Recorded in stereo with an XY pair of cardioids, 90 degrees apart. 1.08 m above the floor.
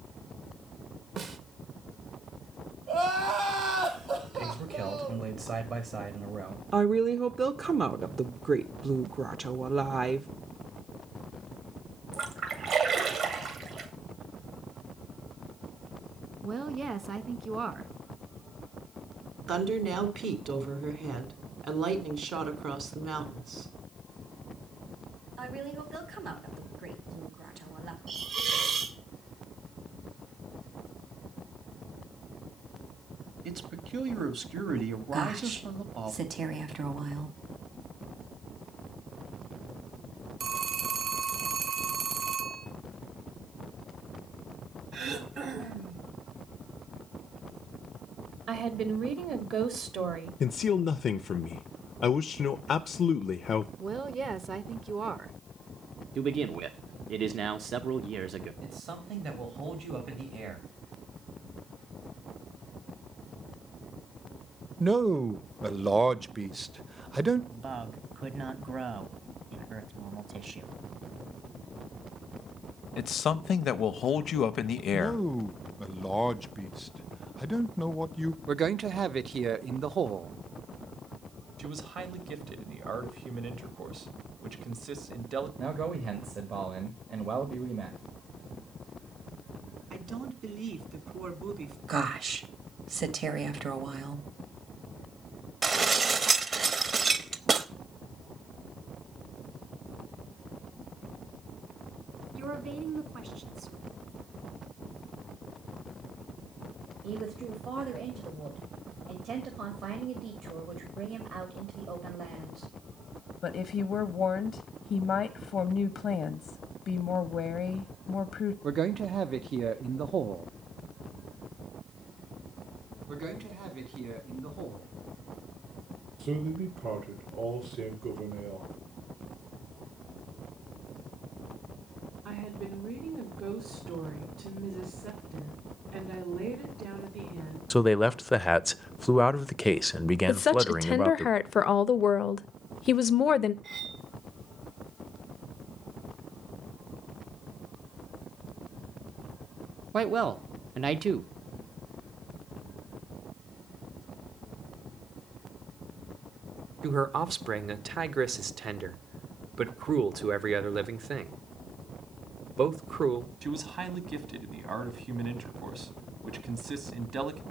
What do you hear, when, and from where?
1.2 s a snare drum: 60° right, 1.2 m
2.9 s crying: 60° right, 4.5 m
4.3 s a man speaking: 60° right, 1.7 m
6.7 s a woman speaking: 45° right, 0.7 m
12.1 s a splash: 70° right, 2.5 m
16.4 s a woman speaking: 40° right, 1.3 m
19.5 s a woman speaking: 65° right, 3 m
25.4 s a woman speaking: 70° right, 4 m
28.1 s a hiss: 65° right, 1.6 m
33.5 s a man speaking: 60° right, 1.8 m
35.1 s a woman speaking: 50° right, 1.5 m
40.4 s a phone ringing: 55° right, 2 m
44.9 s throat clearing: 60° right, 3.5 m
48.5 s a woman speaking: 65° right, 1.9 m
50.4 s a man speaking: 60° left, 0.5 m
53.8 s a woman speaking: 50° right, 0.8 m
56.1 s a man speaking: 65° right, 0.8 m
58.6 s a man speaking: 65° right, 2 m
64.8 s a man speaking: 20° right, 0.6 m
67.5 s a man speaking: 50° right, 1.4 m
73.0 s a man speaking: 70° left, 0.7 m
74.9 s a man speaking: 5° left, 0.7 m
78.5 s a man speaking: 50° right, 0.6 m
81.6 s a man speaking: 60° right, 1.6 m
85.6 s a man speaking: 60° right, 1.4 m
89.9 s a man speaking: 60° right, 2.5 m
91.9 s a woman speaking: 60° right, 1.7 m
95.6 s dishes clattering: 40° right, 1.0 m
102.3 s a woman speaking: 60° right, 2.5 m
107.0 s a woman speaking: 70° right, 2 m
113.4 s a woman speaking: 70° left, 0.8 m
118.6 s a man speaking: 60° right, 0.5 m
123.1 s a man speaking: 60° right, 2.5 m
126.2 s a man speaking: 65° right, 3.5 m
132.2 s a woman speaking: 65° right, 3 m
137.7 s a man speaking: 15° left, 0.5 m
140.3 s a woman speaking: 60° left, 0.6 m
143.6 s cutlery clinking: 60° right, 1.0 m
149.9 s a man speaking: 55° right, 0.6 m
156.8 s a man speaking: 55° right, 0.9 m
163.4 s a man speaking: 55° right, 1.8 m